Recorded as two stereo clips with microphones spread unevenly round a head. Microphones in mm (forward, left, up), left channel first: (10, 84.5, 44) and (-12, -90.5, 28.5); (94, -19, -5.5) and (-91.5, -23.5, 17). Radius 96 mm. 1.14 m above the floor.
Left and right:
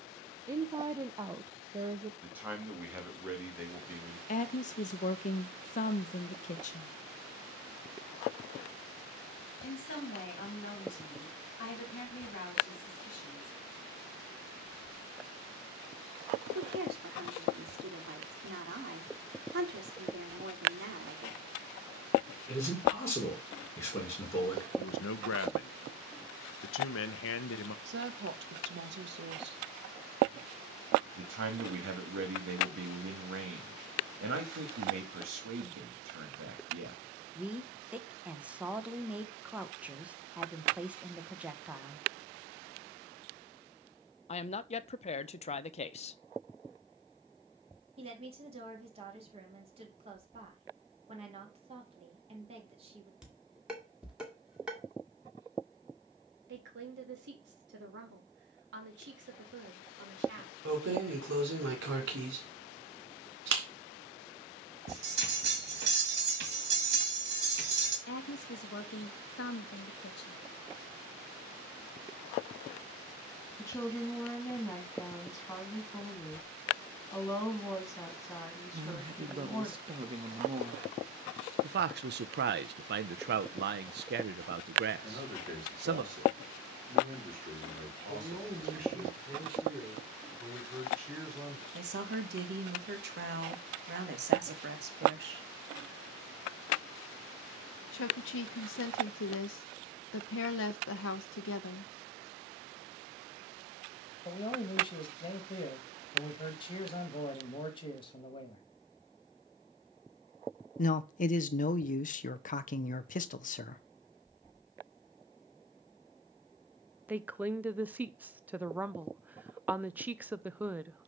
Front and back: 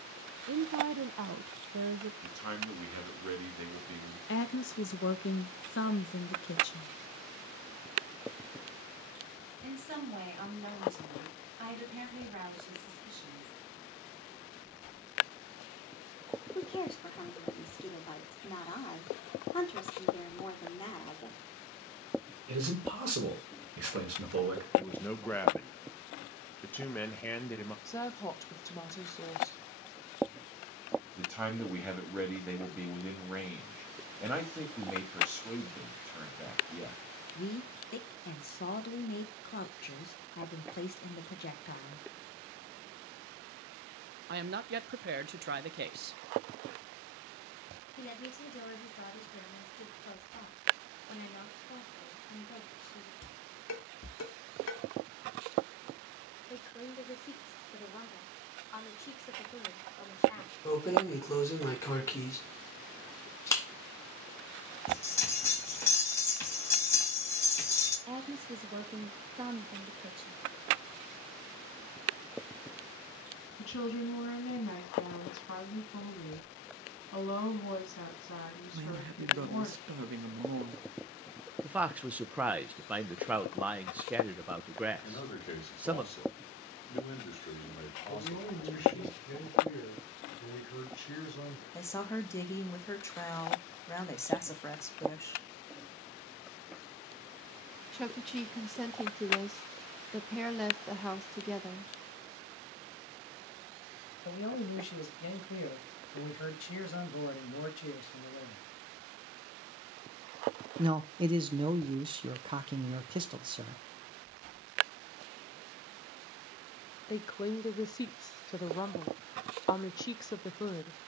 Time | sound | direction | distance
0.5 | a woman speaking | 165° right | 0.7 m
2.2 | a man speaking | 175° right | 2 m
4.3 | a woman speaking | 30° left | 0.8 m
9.6 | a woman speaking | 130° left | 4 m
16.6 | a woman speaking | 60° right | 2.5 m
22.5 | a man speaking | 160° left | 5 m
24.8 | a man speaking | 80° left | 0.8 m
27.9 | a woman speaking | 75° right | 1.2 m
31.2 | a man speaking | 90° right | 1.8 m
37.4 | a woman speaking | 20° right | 1.2 m
44.3 | a woman speaking | 140° left | 0.6 m
48.0 | a woman speaking | 40° right | 2 m
53.2 | dishes clattering | 10° right | 1.8 m
56.5 | a woman speaking | 75° right | 2.0 m
60.6 | keys jangling | 75° right | 2.5 m
64.9 | a bell | 75° right | 2.5 m
68.1 | a woman speaking | 115° left | 1.4 m
73.6 | a woman speaking | straight ahead | 2 m
78.7 | a man speaking | 155° right | 1.1 m
81.6 | a man speaking | 95° right | 0.8 m
85.0 | a man speaking | 55° right | 3.5 m
88.1 | a man speaking | 20° right | 3.5 m
91.7 | a woman speaking | 75° right | 1.5 m
97.9 | a woman speaking | 90° left | 0.8 m
104.2 | a man speaking | 20° left | 1.6 m
110.8 | a man speaking | 115° left | 0.7 m
117.1 | a woman speaking | 35° right | 0.5 m